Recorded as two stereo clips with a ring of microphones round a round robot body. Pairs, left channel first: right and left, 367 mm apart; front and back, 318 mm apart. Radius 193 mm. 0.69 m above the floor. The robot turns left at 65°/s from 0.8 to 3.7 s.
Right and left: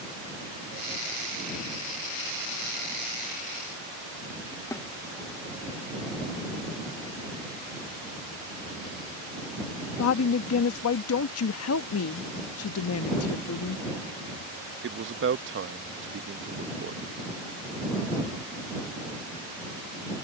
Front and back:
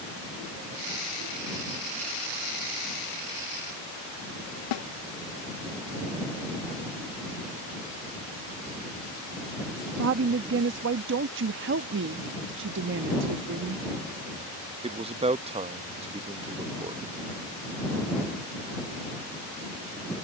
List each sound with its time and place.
4.7 s a snare drum: 5° right
10.0 s a woman speaking: 135° right
14.8 s a man speaking: 120° left